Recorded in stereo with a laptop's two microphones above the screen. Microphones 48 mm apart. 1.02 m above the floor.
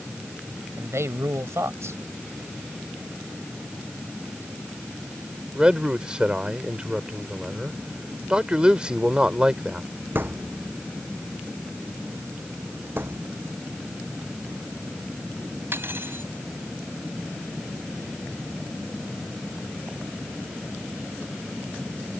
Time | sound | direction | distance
0.8 | a man speaking | 85° right | ?
5.5 | a man speaking | 20° right (ahead or behind) | ?
10.2 | a thud | 50° right (ahead or behind) | ?
15.7 | cutlery clinking | 60° right (ahead or behind) | ?